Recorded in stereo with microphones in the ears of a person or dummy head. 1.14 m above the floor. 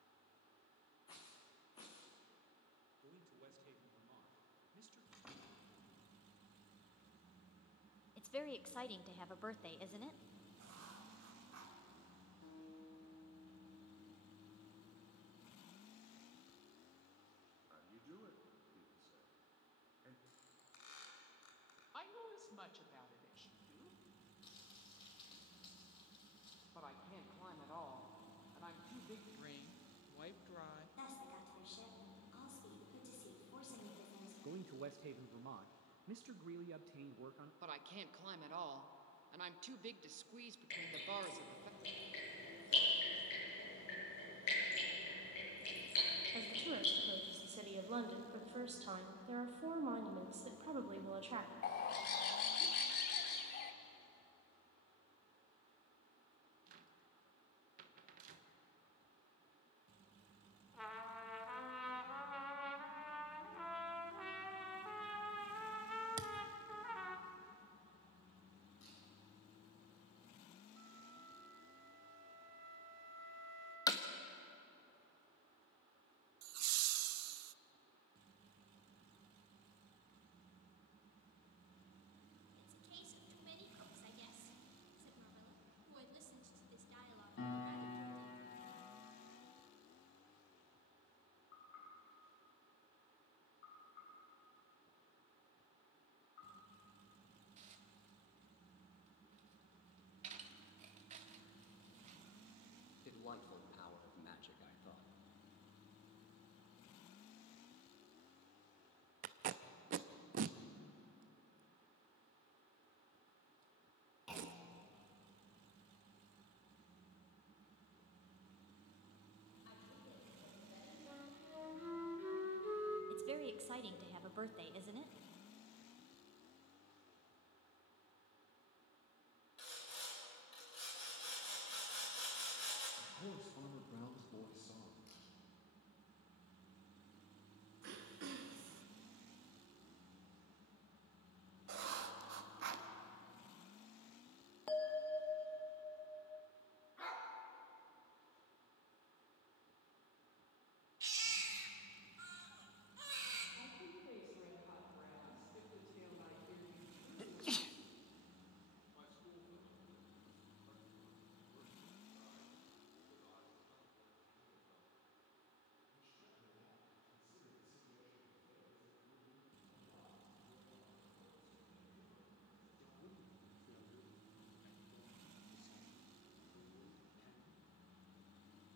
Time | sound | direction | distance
1.1 | footsteps | 20° left (ahead or behind) | 4 m
3.0 | a man speaking | 45° right (ahead or behind) | 1.4 m
5.1 | a door slam | 5° right (ahead or behind) | 4.5 m
8.2 | a woman speaking | centre (ahead or behind) | 0.6 m
10.6 | writing | 85° right | 3 m
12.4 | a guitar | 65° left (ahead or behind) | 1.6 m
17.7 | a man speaking | 10° right (ahead or behind) | 1.7 m
20.3 | a squeak | 70° left (ahead or behind) | 3 m
21.9 | a woman speaking | 5° right (ahead or behind) | 1.5 m
24.4 | crumpling | 35° left (ahead or behind) | 5 m
26.8 | a woman speaking | centre (ahead or behind) | 1.4 m
29.3 | a woman speaking | 50° left (ahead or behind) | 0.6 m
31.0 | a woman speaking | 75° left (ahead or behind) | 2.5 m
34.4 | a man speaking | 55° right (ahead or behind) | 0.6 m
37.6 | a woman speaking | 35° right (ahead or behind) | 0.9 m
40.7 | dripping | 60° left (ahead or behind) | 9 m
46.3 | a woman speaking | 40° right (ahead or behind) | 1.6 m
51.6 | a bird | 45° left (ahead or behind) | 1.0 m
56.7 | a cupboard door | 40° right (ahead or behind) | 1.1 m
60.7 | a trumpet | 5° right (ahead or behind) | 1.3 m
66.2 | a thud | 20° right (ahead or behind) | 0.6 m
68.8 | a camera shutter | 65° left (ahead or behind) | 10 m
70.8 | a flute | 65° right (ahead or behind) | 4.5 m
73.9 | hammering | 15° left (ahead or behind) | 1.3 m
76.4 | laughter | 85° right | 0.7 m
82.6 | a woman speaking | 60° right (ahead or behind) | 1.7 m
87.4 | a piano | 80° left | 5 m
91.5 | knocking | 50° left (ahead or behind) | 9.5 m
97.6 | dishes clattering | 30° right (ahead or behind) | 1.3 m
103.0 | a man speaking | 55° left (ahead or behind) | 1.5 m
109.2 | tape being pulled | 45° right (ahead or behind) | 0.5 m
114.3 | a clunk | 5° right (ahead or behind) | 2.5 m
119.7 | a woman speaking | 75° left (ahead or behind) | 5 m
121.1 | a flute | 5° right (ahead or behind) | 1.9 m
123.1 | a woman speaking | 35° right (ahead or behind) | 0.9 m
129.6 | sawing | 25° left (ahead or behind) | 6 m
133.0 | a man speaking | 45° left (ahead or behind) | 1.3 m
135.1 | a camera shutter | 50° left (ahead or behind) | 5.5 m
137.8 | throat clearing | 60° right (ahead or behind) | 0.8 m
141.7 | writing | 60° right (ahead or behind) | 1.6 m
144.7 | a bell | 15° left (ahead or behind) | 0.7 m
147.0 | a dog barking | 15° left (ahead or behind) | 3.5 m
151.0 | a baby crying | 15° right (ahead or behind) | 2.5 m
153.6 | a woman speaking | 70° left (ahead or behind) | 3 m
157.2 | a sneeze | centre (ahead or behind) | 0.6 m
158.9 | a man speaking | 35° left (ahead or behind) | 4 m
165.9 | a man speaking | 45° left (ahead or behind) | 9.5 m
172.8 | a man speaking | 65° left (ahead or behind) | 2.5 m